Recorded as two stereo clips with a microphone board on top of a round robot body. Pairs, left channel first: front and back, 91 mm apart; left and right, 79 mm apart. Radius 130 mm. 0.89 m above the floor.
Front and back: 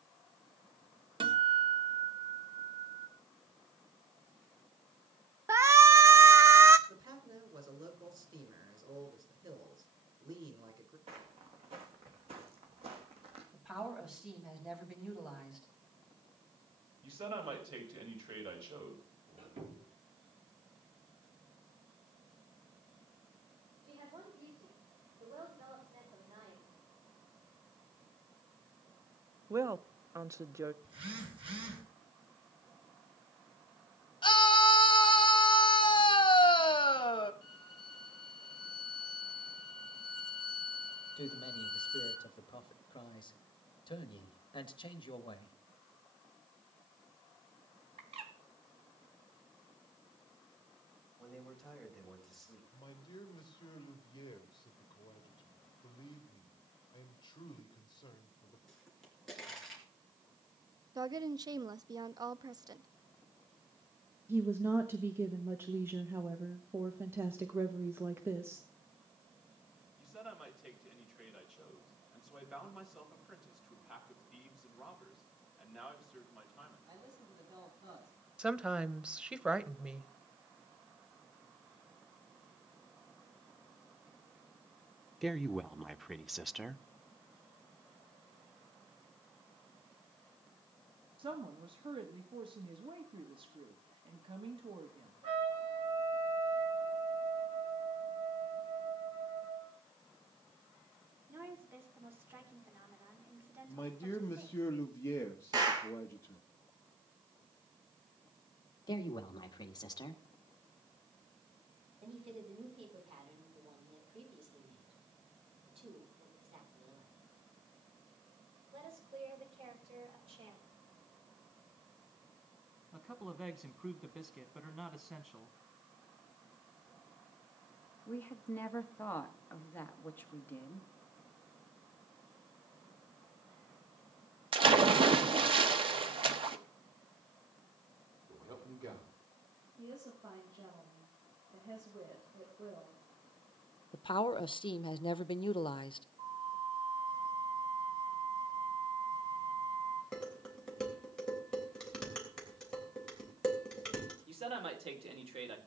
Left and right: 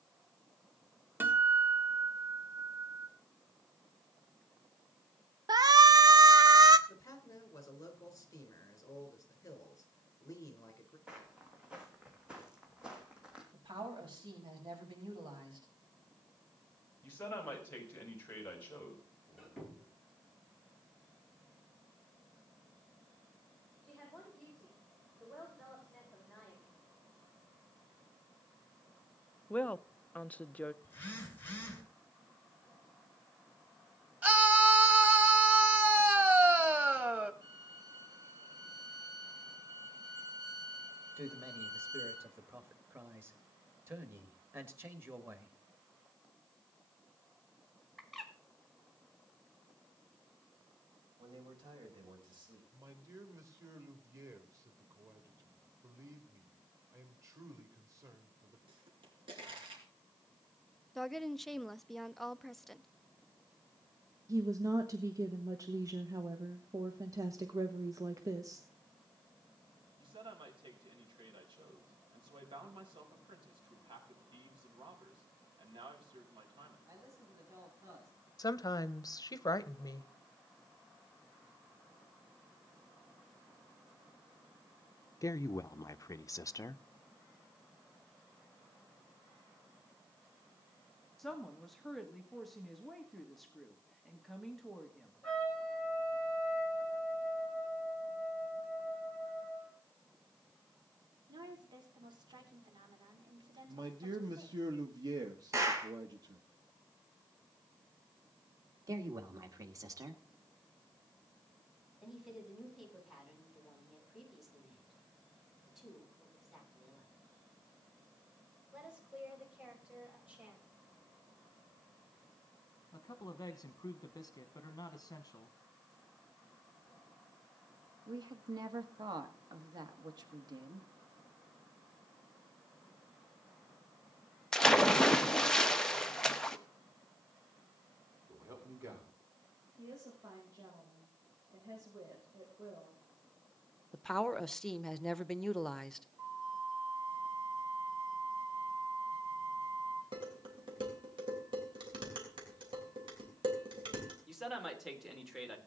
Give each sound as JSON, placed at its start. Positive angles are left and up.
{"t": 1.2, "sound": "a guitar", "azimuth_deg": -155, "distance_m": 1.8}
{"t": 5.5, "sound": "a shout", "azimuth_deg": -120, "distance_m": 0.7}
{"t": 6.9, "sound": "a man speaking", "azimuth_deg": 140, "distance_m": 3.5}
{"t": 11.1, "sound": "footsteps", "azimuth_deg": -165, "distance_m": 4.5}
{"t": 13.5, "sound": "a woman speaking", "azimuth_deg": -100, "distance_m": 6.0}
{"t": 17.0, "sound": "a man speaking", "azimuth_deg": 155, "distance_m": 5.0}
{"t": 19.3, "sound": "a squeak", "azimuth_deg": 180, "distance_m": 9.5}
{"t": 23.8, "sound": "a woman speaking", "azimuth_deg": 175, "distance_m": 5.0}
{"t": 29.5, "sound": "a woman speaking", "azimuth_deg": 150, "distance_m": 0.6}
{"t": 30.8, "sound": "a phone buzzing", "azimuth_deg": 155, "distance_m": 3.0}
{"t": 34.2, "sound": "a scream", "azimuth_deg": -25, "distance_m": 1.7}
{"t": 37.4, "sound": "a violin", "azimuth_deg": -45, "distance_m": 1.6}
{"t": 41.2, "sound": "a man speaking", "azimuth_deg": -30, "distance_m": 1.7}
{"t": 48.0, "sound": "a bird", "azimuth_deg": 180, "distance_m": 1.9}
{"t": 51.2, "sound": "a man speaking", "azimuth_deg": -90, "distance_m": 5.5}
{"t": 52.7, "sound": "a man speaking", "azimuth_deg": -40, "distance_m": 2.5}
{"t": 58.7, "sound": "a pop", "azimuth_deg": -90, "distance_m": 4.0}
{"t": 61.0, "sound": "a woman speaking", "azimuth_deg": 175, "distance_m": 0.6}
{"t": 64.3, "sound": "a woman speaking", "azimuth_deg": -120, "distance_m": 1.3}
{"t": 70.0, "sound": "a man speaking", "azimuth_deg": -95, "distance_m": 4.5}
{"t": 76.9, "sound": "a man speaking", "azimuth_deg": -140, "distance_m": 7.0}
{"t": 78.4, "sound": "a woman speaking", "azimuth_deg": 105, "distance_m": 0.9}
{"t": 85.2, "sound": "a woman speaking", "azimuth_deg": 90, "distance_m": 0.6}
{"t": 91.2, "sound": "a woman speaking", "azimuth_deg": 180, "distance_m": 1.9}
{"t": 95.2, "sound": "a trumpet", "azimuth_deg": 170, "distance_m": 9.5}
{"t": 101.3, "sound": "a woman speaking", "azimuth_deg": -115, "distance_m": 3.0}
{"t": 103.7, "sound": "a man speaking", "azimuth_deg": -60, "distance_m": 1.3}
{"t": 105.5, "sound": "a clap", "azimuth_deg": -140, "distance_m": 3.0}
{"t": 108.9, "sound": "a woman speaking", "azimuth_deg": -45, "distance_m": 1.5}
{"t": 112.0, "sound": "a woman speaking", "azimuth_deg": -175, "distance_m": 7.0}
{"t": 118.7, "sound": "a woman speaking", "azimuth_deg": -165, "distance_m": 5.5}
{"t": 122.9, "sound": "a man speaking", "azimuth_deg": 100, "distance_m": 1.1}
{"t": 128.1, "sound": "a woman speaking", "azimuth_deg": -70, "distance_m": 1.7}
{"t": 134.5, "sound": "a splash", "azimuth_deg": 170, "distance_m": 1.3}
{"t": 138.3, "sound": "a man speaking", "azimuth_deg": -145, "distance_m": 4.0}
{"t": 139.8, "sound": "a woman speaking", "azimuth_deg": -140, "distance_m": 5.5}
{"t": 143.9, "sound": "a woman speaking", "azimuth_deg": 5, "distance_m": 0.7}
{"t": 146.2, "sound": "a flute", "azimuth_deg": -145, "distance_m": 5.5}
{"t": 150.1, "sound": "dishes clattering", "azimuth_deg": -85, "distance_m": 3.0}
{"t": 154.3, "sound": "a man speaking", "azimuth_deg": -175, "distance_m": 3.0}